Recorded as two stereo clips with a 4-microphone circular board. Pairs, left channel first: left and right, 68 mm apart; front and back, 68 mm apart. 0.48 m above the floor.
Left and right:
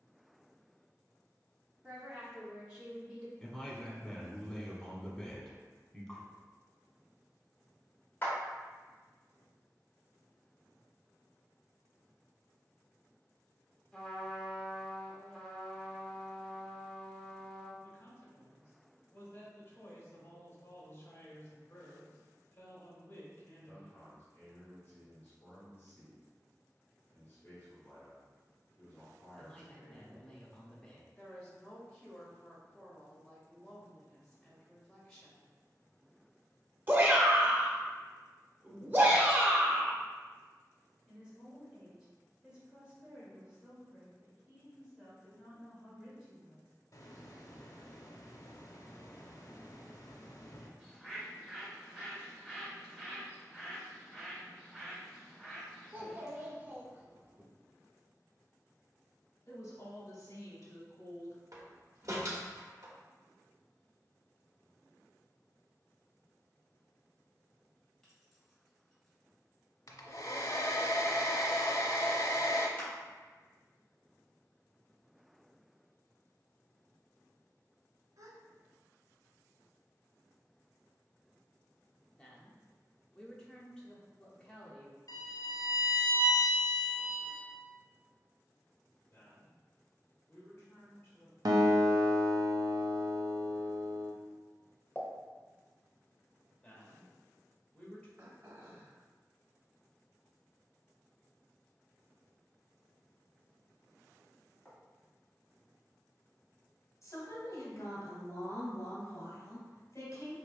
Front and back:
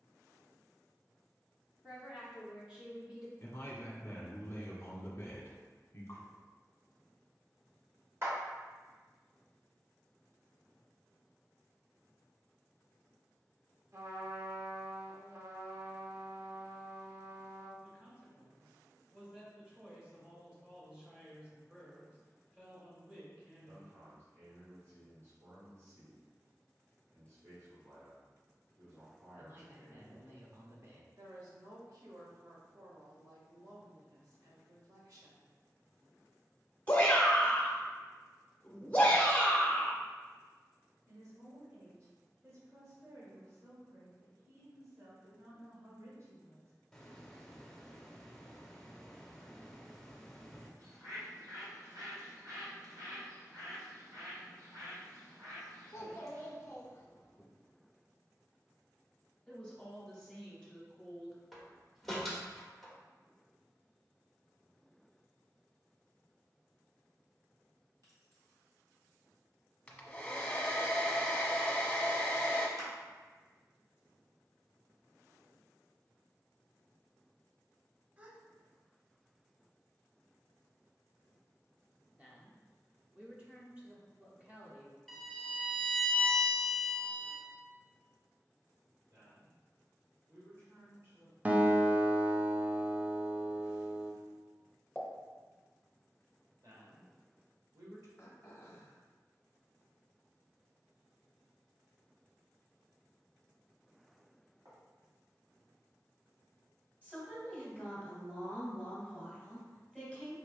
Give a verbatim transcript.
Forever afterward, she would be de- Am I that man who lay upon the bed? You cr- The consequence was that the choice of almost all the shires and burghs fell on Whig candidates. Sometimes Amy would see him squirm in his seat, and his face would light up. He was on fire. Am I that man who lay upon the bed? There is no cure for a quarrel like loneliness and reflection. In his old age, his prosperity was so great that he himself did not know how rich he was. It was all the same to the cold, Then, we returned to the locality. Then, we returned to the... Then, we returned... So when we had gone a long, long while, they came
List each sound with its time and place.
1.8 s a woman speaking: 125° right, 1.1 m
3.4 s a man speaking: 10° left, 0.9 m
8.2 s a clap: 145° left, 1.4 m
13.9 s a trumpet: 170° left, 0.7 m
17.8 s a man speaking: 110° left, 1.6 m
23.7 s a man speaking: 150° left, 1.9 m
29.4 s a man speaking: 165° left, 1.0 m
31.2 s a woman speaking: 170° left, 1.6 m
36.9 s a shout: 55° right, 0.9 m
41.1 s a woman speaking: 165° right, 1.6 m
46.9 s a hiss: 85° left, 0.8 m
50.8 s a bird: 170° right, 1.7 m
55.9 s a child speaking: 40° right, 1.1 m
59.5 s a woman speaking: 90° left, 1.4 m
61.5 s a door slam: 90° right, 1.0 m
68.0 s keys jangling: 175° left, 1.9 m
69.9 s a hair dryer: 70° left, 0.7 m
72.8 s crushing: 160° left, 1.9 m
78.2 s a gasp: 115° right, 0.7 m
82.2 s a man speaking: 150° left, 1.0 m
85.1 s a violin: 90° left, 1.4 m
89.1 s a man speaking: 145° left, 1.9 m
91.5 s a guitar: 115° right, 0.5 m
95.0 s a pop: 65° left, 0.8 m
96.6 s a man speaking: 160° left, 1.4 m
98.2 s throat clearing: 50° right, 1.0 m
104.7 s writing: 170° left, 2.0 m
107.0 s a woman speaking: 110° left, 1.8 m